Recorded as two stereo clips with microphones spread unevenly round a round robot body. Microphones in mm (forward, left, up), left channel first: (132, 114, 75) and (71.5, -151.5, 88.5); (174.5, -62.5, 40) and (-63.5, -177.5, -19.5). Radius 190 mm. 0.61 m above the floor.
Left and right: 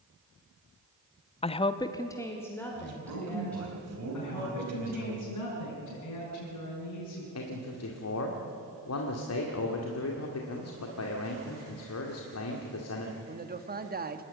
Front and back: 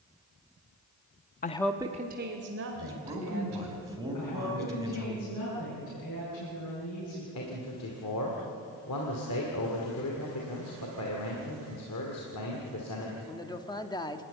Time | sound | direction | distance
1.4 | a woman speaking | 65° left | 0.6 m
2.8 | a man speaking | 80° right | 5.5 m
4.1 | a woman speaking | 70° left | 7.5 m
7.3 | a man speaking | 70° left | 2 m
13.3 | a man speaking | 55° right | 1.6 m